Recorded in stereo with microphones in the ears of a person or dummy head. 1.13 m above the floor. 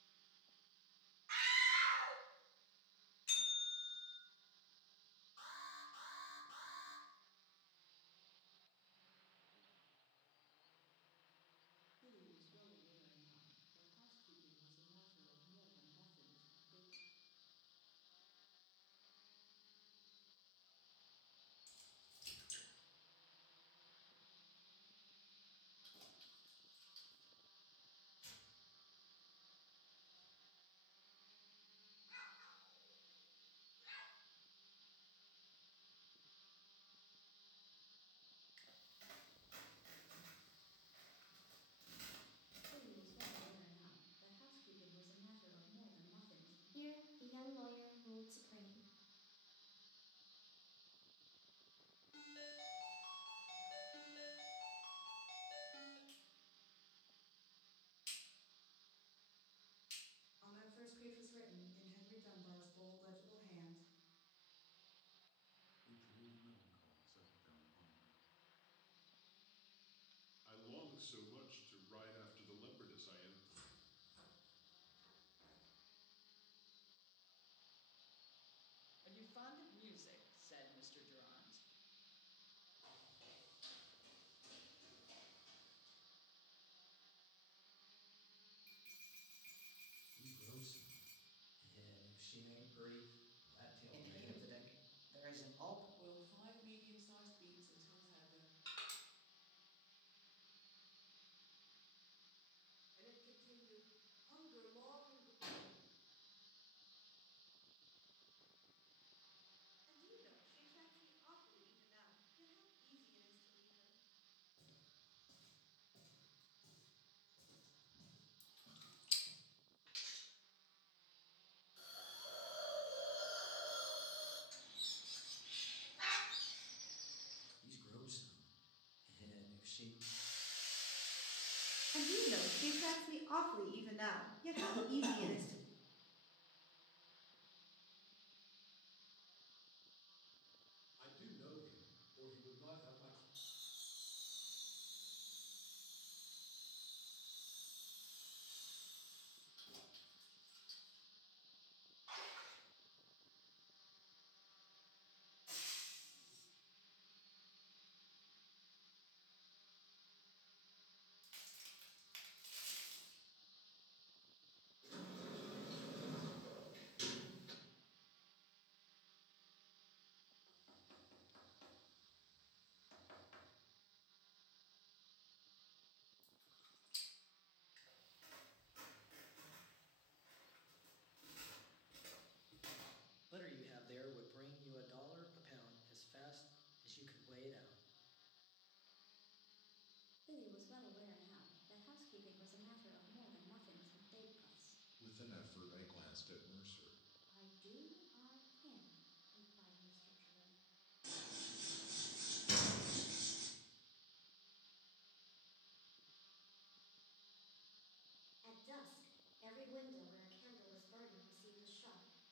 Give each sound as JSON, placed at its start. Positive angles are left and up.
{"t": 1.3, "sound": "a scream", "side_deg": -50, "distance_m": 0.6}
{"t": 3.3, "sound": "a bell", "side_deg": 60, "distance_m": 1.1}
{"t": 5.4, "sound": "an alarm", "side_deg": 60, "distance_m": 1.4}
{"t": 12.0, "sound": "a woman speaking", "side_deg": 25, "distance_m": 0.6}
{"t": 16.9, "sound": "a clink", "side_deg": 75, "distance_m": 0.9}
{"t": 21.7, "sound": "a crack", "side_deg": 35, "distance_m": 1.2}
{"t": 25.8, "sound": "keys jangling", "side_deg": -5, "distance_m": 1.0}
{"t": 28.2, "sound": "tearing paper", "side_deg": 65, "distance_m": 1.6}
{"t": 32.1, "sound": "an explosion", "side_deg": 20, "distance_m": 0.5}
{"t": 38.6, "sound": "a squeak", "side_deg": -45, "distance_m": 0.6}
{"t": 42.7, "sound": "a woman speaking", "side_deg": 30, "distance_m": 1.0}
{"t": 46.7, "sound": "a woman speaking", "side_deg": 15, "distance_m": 0.9}
{"t": 52.1, "sound": "a ringtone", "side_deg": 55, "distance_m": 1.0}
{"t": 56.1, "sound": "a clap", "side_deg": 60, "distance_m": 1.3}
{"t": 60.4, "sound": "a woman speaking", "side_deg": 50, "distance_m": 1.7}
{"t": 65.8, "sound": "a man speaking", "side_deg": 80, "distance_m": 0.7}
{"t": 70.5, "sound": "a man speaking", "side_deg": 10, "distance_m": 0.6}
{"t": 73.5, "sound": "a cupboard door", "side_deg": -40, "distance_m": 1.2}
{"t": 79.0, "sound": "a woman speaking", "side_deg": 35, "distance_m": 0.5}
{"t": 82.8, "sound": "footsteps", "side_deg": 30, "distance_m": 1.6}
{"t": 88.7, "sound": "cutlery clinking", "side_deg": -5, "distance_m": 1.5}
{"t": 90.2, "sound": "a man speaking", "side_deg": 45, "distance_m": 1.9}
{"t": 93.9, "sound": "a man speaking", "side_deg": -30, "distance_m": 0.8}
{"t": 96.0, "sound": "a woman speaking", "side_deg": -25, "distance_m": 0.9}
{"t": 98.7, "sound": "crushing", "side_deg": 25, "distance_m": 1.3}
{"t": 103.0, "sound": "a woman speaking", "side_deg": 15, "distance_m": 1.1}
{"t": 105.4, "sound": "an explosion", "side_deg": 25, "distance_m": 1.8}
{"t": 109.9, "sound": "a woman speaking", "side_deg": 0, "distance_m": 1.3}
{"t": 114.6, "sound": "footsteps", "side_deg": 40, "distance_m": 1.9}
{"t": 118.4, "sound": "chewing", "side_deg": 30, "distance_m": 0.6}
{"t": 119.9, "sound": "a dropped coin", "side_deg": -5, "distance_m": 0.9}
{"t": 121.8, "sound": "a hiss", "side_deg": 75, "distance_m": 1.5}
{"t": 124.5, "sound": "a bird", "side_deg": 5, "distance_m": 0.7}
{"t": 127.6, "sound": "a man speaking", "side_deg": 60, "distance_m": 0.6}
{"t": 130.0, "sound": "hammering", "side_deg": 70, "distance_m": 0.9}
{"t": 131.9, "sound": "a woman speaking", "side_deg": 5, "distance_m": 0.5}
{"t": 134.6, "sound": "a cough", "side_deg": 5, "distance_m": 0.5}
{"t": 141.0, "sound": "a man speaking", "side_deg": 65, "distance_m": 1.6}
{"t": 143.3, "sound": "laughter", "side_deg": 25, "distance_m": 1.7}
{"t": 149.6, "sound": "keys jangling", "side_deg": 20, "distance_m": 1.5}
{"t": 152.1, "sound": "a splash", "side_deg": -10, "distance_m": 0.5}
{"t": 155.5, "sound": "frying", "side_deg": 45, "distance_m": 1.5}
{"t": 161.2, "sound": "a crack", "side_deg": -25, "distance_m": 0.9}
{"t": 164.8, "sound": "a sliding door", "side_deg": -10, "distance_m": 1.5}
{"t": 170.5, "sound": "knocking", "side_deg": 40, "distance_m": 0.8}
{"t": 176.2, "sound": "chewing", "side_deg": 15, "distance_m": 0.6}
{"t": 177.8, "sound": "a squeak", "side_deg": -25, "distance_m": 0.7}
{"t": 183.3, "sound": "a man speaking", "side_deg": -5, "distance_m": 0.6}
{"t": 190.3, "sound": "a woman speaking", "side_deg": 15, "distance_m": 0.6}
{"t": 195.0, "sound": "a man speaking", "side_deg": 25, "distance_m": 0.5}
{"t": 197.3, "sound": "a woman speaking", "side_deg": -10, "distance_m": 0.7}
{"t": 201.0, "sound": "scissors", "side_deg": -20, "distance_m": 0.7}
{"t": 202.5, "sound": "a door slam", "side_deg": 60, "distance_m": 1.9}
{"t": 208.4, "sound": "a woman speaking", "side_deg": 30, "distance_m": 1.6}